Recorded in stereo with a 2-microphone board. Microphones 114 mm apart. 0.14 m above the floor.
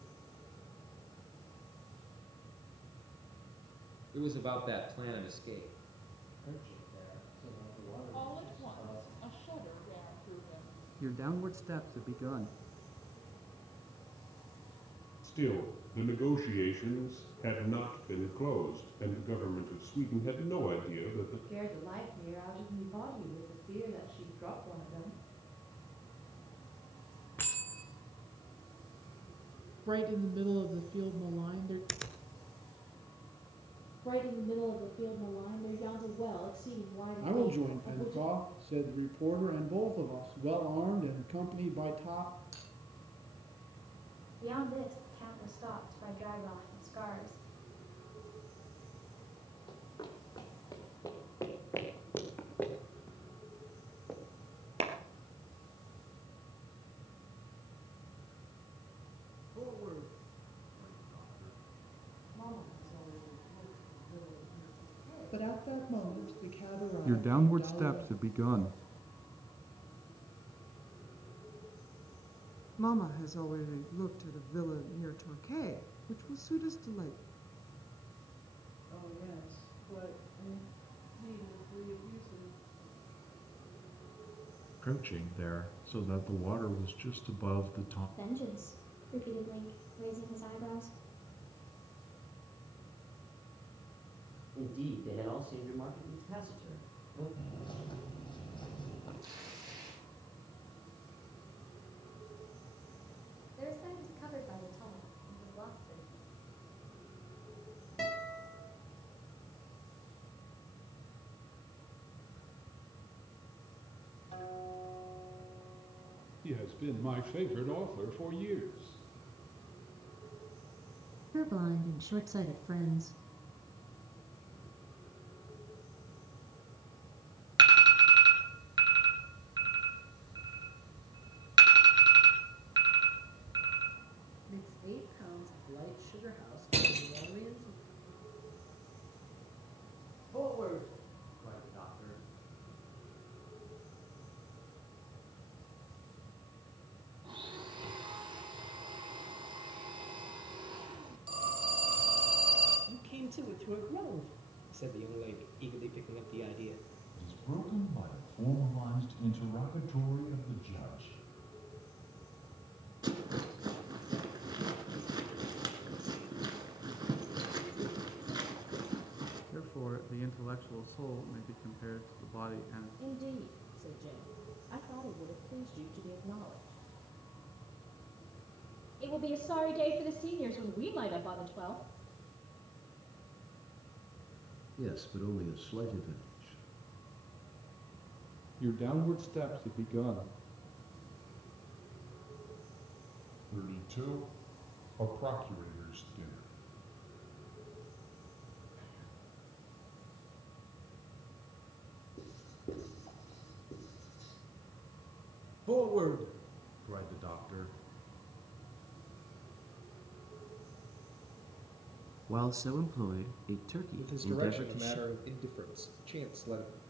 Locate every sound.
4.1 s a man speaking: 40° right (ahead or behind), 2.5 m
6.4 s a man speaking: 25° left (ahead or behind), 7.5 m
8.1 s a woman speaking: 75° left (ahead or behind), 4 m
11.0 s a man speaking: 25° right (ahead or behind), 1.2 m
15.2 s a man speaking: 30° left (ahead or behind), 3.5 m
21.5 s a woman speaking: 5° right (ahead or behind), 7 m
27.4 s a bell: 20° left (ahead or behind), 2.5 m
29.9 s a woman speaking: 45° right (ahead or behind), 1.5 m
31.9 s a finger snap: 5° left (ahead or behind), 1.3 m
34.0 s a woman speaking: 35° left (ahead or behind), 3.5 m
37.2 s a man speaking: 60° right (ahead or behind), 2.5 m
42.5 s a bell: 25° right (ahead or behind), 8 m
44.4 s a woman speaking: 35° right (ahead or behind), 10 m
49.7 s running footsteps: 45° left (ahead or behind), 3.5 m; by 54.2 s centre (ahead or behind), 3.5 m
54.8 s a clap: 60° right (ahead or behind), 2.5 m
59.5 s a man speaking: 35° right (ahead or behind), 2.0 m
62.3 s a woman speaking: 25° left (ahead or behind), 9 m
65.3 s a woman speaking: 60° left (ahead or behind), 3.5 m
67.0 s a man speaking: 20° right (ahead or behind), 1.1 m
72.8 s a woman speaking: 30° left (ahead or behind), 1.3 m
78.9 s a woman speaking: 10° left (ahead or behind), 6 m
84.8 s a man speaking: 15° left (ahead or behind), 1.9 m
88.2 s a woman speaking: 20° left (ahead or behind), 5 m
94.5 s a man speaking: 10° right (ahead or behind), 8.5 m
97.4 s a bird: 45° left (ahead or behind), 7 m
99.2 s tearing paper: 35° right (ahead or behind), 8 m
103.6 s a woman speaking: 5° left (ahead or behind), 7 m
108.0 s a guitar: 5° left (ahead or behind), 7.5 m
114.3 s a guitar: 70° left (ahead or behind), 7.5 m
116.4 s a man speaking: 10° right (ahead or behind), 4 m
121.3 s a woman speaking: 30° right (ahead or behind), 1.2 m
127.6 s an alarm: 40° right (ahead or behind), 3 m
134.5 s a woman speaking: 30° right (ahead or behind), 3 m
136.7 s breaking glass: 65° right (ahead or behind), 1.8 m
140.3 s a man speaking: 10° left (ahead or behind), 6 m
147.2 s a blender: 45° right (ahead or behind), 1.8 m
151.3 s a phone ringing: 50° right (ahead or behind), 4 m
152.9 s a man speaking: 65° right (ahead or behind), 3 m
157.2 s a man speaking: 65° left (ahead or behind), 6.5 m
163.0 s a rattle: 35° right (ahead or behind), 2.5 m
169.5 s a man speaking: 20° left (ahead or behind), 1.5 m
173.0 s a woman speaking: 35° right (ahead or behind), 3 m
179.0 s a woman speaking: 10° left (ahead or behind), 4 m
184.8 s a man speaking: centre (ahead or behind), 2 m
188.6 s a man speaking: 5° right (ahead or behind), 3.5 m
193.5 s a man speaking: 65° right (ahead or behind), 4 m
198.8 s whispering: 20° right (ahead or behind), 9.5 m
202.2 s writing: 75° left (ahead or behind), 6 m
205.7 s a man speaking: 50° right (ahead or behind), 2.5 m
212.3 s a man speaking: 30° right (ahead or behind), 1.1 m
214.0 s a man speaking: 55° right (ahead or behind), 2 m